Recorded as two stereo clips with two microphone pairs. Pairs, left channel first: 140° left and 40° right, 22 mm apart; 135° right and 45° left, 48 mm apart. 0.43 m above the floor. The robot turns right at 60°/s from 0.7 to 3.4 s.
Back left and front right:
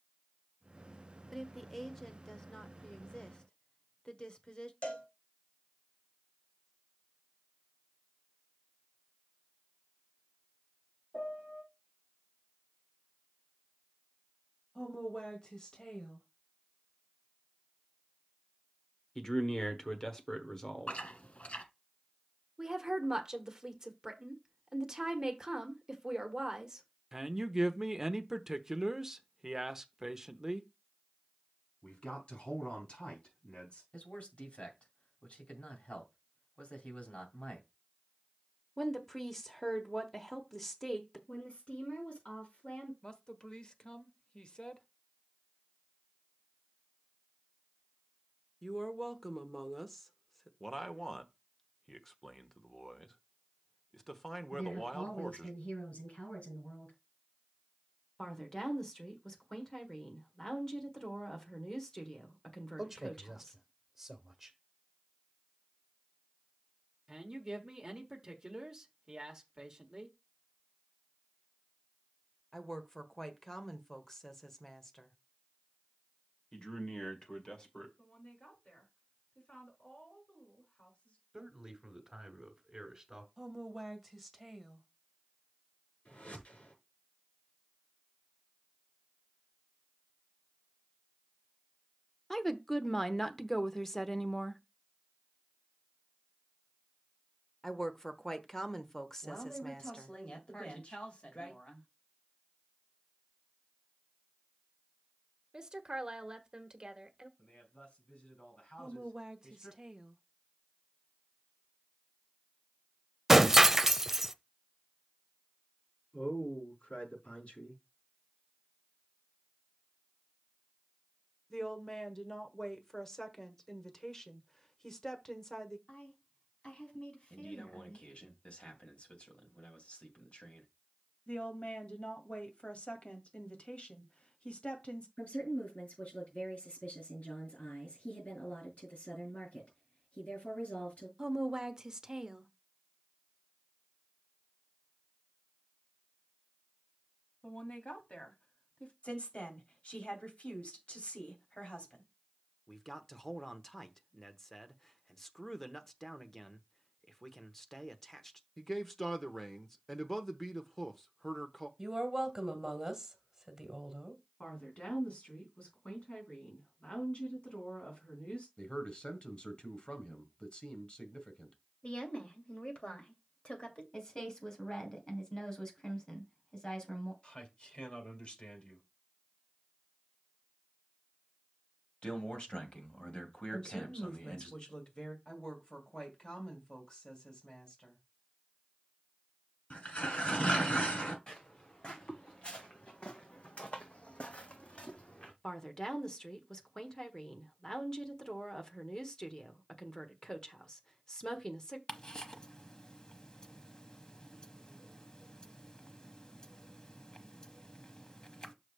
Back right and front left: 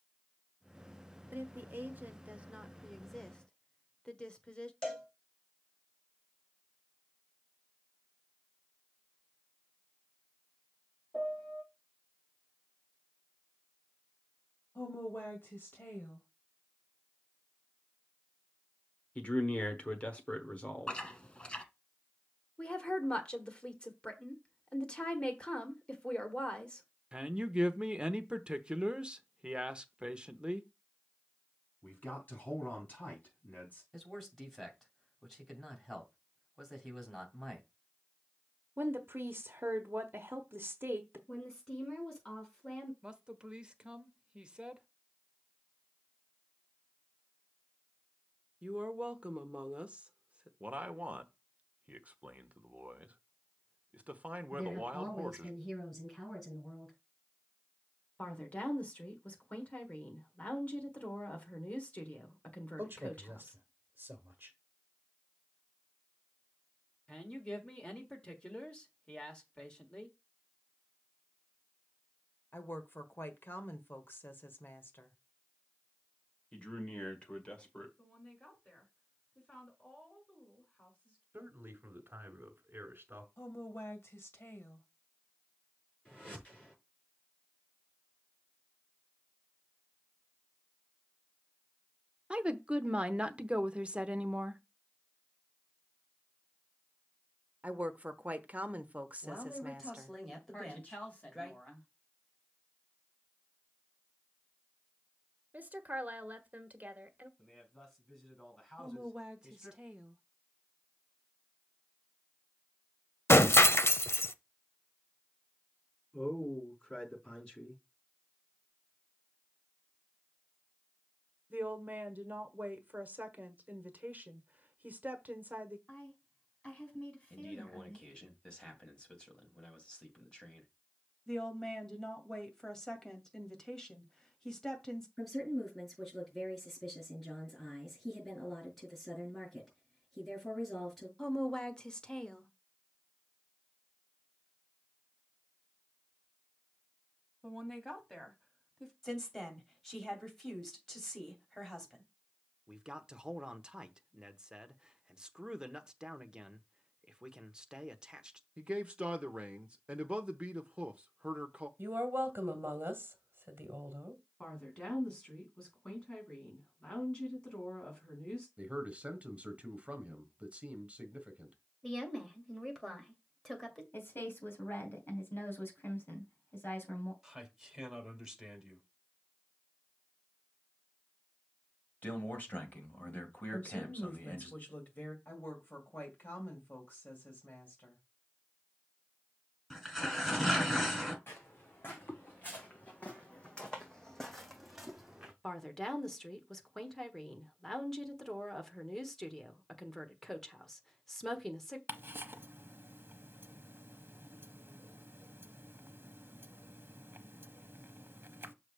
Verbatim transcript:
But if the agent does not pre-exist, the disposition Homo wagged his tail. He drew near to a desperate resolve. We have heard much of the fleets of Britain, and the time may come, if we are wise. Can you give me any particulars? He asked patiently. We've got to hold on tight, Ned's. His worst defect, which he could not help, was that he was not might. When the priest heard what a helpless state... The when the steamer was off Flam... Must the police come? He said. You are welcome among us. Said... What I want, he explained to the boys, is to find where there the wild horses... There have always been heroes and cowards in the world. Farther down the street was quaint Irene, lounging at the door of her new studio, a converted coach house. So much. Can you give me any particulars? He asked patiently. I work for quite common folks, says his master. He drew near to a desperate... But when they got there, they found all the little houses... Certainly from the time of Aristotle. Homo wagged his tail. I have a good mind not to go with her set anymore. I work for quite common folks, says well, his they master. Were tussling at the Hard bench. To tell, said Dry. Nora. Mister Carlyle left them together, and when they have thus visited all the houses, Homo wagged his strip- tail. Oh, cried the pine tree. The old man did not wait for a second invitation. He stepped inside the... I... I have made a favor. Indeed, on one occasion, this happened in Switzerland when I was asleep in the train. The old man did not wait for a second invitation. He stepped in... From certain movements which looked very suspicious in John's eyes, he had been allotted to the southern market. He therefore resolved to... Homo wagged his tail. But when they got there... Since then, she had refused to see her husband. We've got to hold on tight, Ned said, and screw the nuts down again, if we can stay attached. He gave Star the reins, and above the beat of hoofs heard her call. You are welcome among us, said the old oak. Farther down the street was quaint Irene, lounging at the door of her news. They heard a sentence or two from him that seemed significant. The young man, in reply, took up the... His face was red, and his nose was crimson. His eyes were more... I cannot understand you. Still more striking are their queer camps on the edges. Which looked very... I work for quite common folks, says his master. Farther down the street was quaint Irene, lounging at the door of her new studio, a converted coach house, smoking a cigarette.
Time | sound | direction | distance
1.3 | a woman speaking | 40° left | 1.0 m
4.8 | a cowbell | 155° left | 5 m
11.1 | a piano | 150° left | 2.5 m
14.8 | a woman speaking | 170° right | 1.8 m
19.1 | a man speaking | 175° right | 1.0 m
20.9 | chewing | 160° left | 1.1 m
22.6 | a woman speaking | 80° right | 1.7 m
27.1 | a man speaking | 10° left | 0.8 m
31.8 | a man speaking | 170° left | 4.5 m
33.9 | a man speaking | 145° left | 2.5 m
38.8 | a woman speaking | 70° left | 1.1 m
41.3 | a woman speaking | 155° left | 4.5 m
43.0 | a man speaking | 115° left | 1.1 m
48.6 | a woman speaking | 70° left | 1.0 m
50.6 | a man speaking | 80° left | 1.0 m
54.5 | a woman speaking | 145° left | 4.5 m
58.2 | a woman speaking | 170° right | 1.7 m
62.8 | a man speaking | 30° left | 1.8 m
67.1 | a man speaking | 85° right | 1.4 m
72.5 | a woman speaking | 150° right | 1.3 m
76.5 | a man speaking | 170° left | 2.0 m
78.0 | a woman speaking | 165° left | 5 m
81.3 | a man speaking | 35° left | 1.7 m
83.4 | a woman speaking | 130° right | 1.8 m
86.0 | a whoosh | 165° left | 5 m
92.3 | a woman speaking | 85° left | 0.8 m
97.6 | a woman speaking | 85° left | 1.0 m
99.2 | a woman speaking | 140° left | 2.5 m
100.5 | a woman speaking | 170° left | 3.5 m
105.5 | a woman speaking | 10° left | 1.2 m
107.4 | a man speaking | 145° left | 4.5 m
108.8 | a woman speaking | 10° right | 0.9 m
113.3 | breaking glass | 110° right | 0.5 m
116.1 | a man speaking | 160° left | 4.5 m
121.5 | a woman speaking | 85° left | 1.4 m
125.9 | a woman speaking | 165° left | 4 m
127.3 | a man speaking | 160° left | 2.5 m
131.3 | a woman speaking | 150° left | 1.9 m
135.2 | a woman speaking | 140° left | 5 m
141.2 | a woman speaking | 75° right | 1.0 m
147.4 | a woman speaking | 145° left | 2.5 m
149.0 | a woman speaking | 145° left | 2.5 m
152.7 | a man speaking | 95° left | 0.9 m
158.6 | a man speaking | 90° left | 0.8 m
161.8 | a woman speaking | 25° left | 1.7 m
164.4 | a woman speaking | 155° left | 3.5 m
168.6 | a man speaking | 110° left | 1.8 m
171.8 | a woman speaking | 150° left | 2.5 m
173.9 | a woman speaking | 165° right | 2.5 m
177.2 | a man speaking | 130° left | 2.5 m
182.0 | a man speaking | 175° left | 2.5 m
183.5 | a woman speaking | straight behind | 2.5 m
185.2 | a woman speaking | straight behind | 2.5 m
189.7 | tearing paper | 145° left | 5.5 m
191.3 | footsteps | 170° right | 2.5 m
195.4 | a woman speaking | 155° left | 1.3 m
201.9 | ticking | 90° left | 0.8 m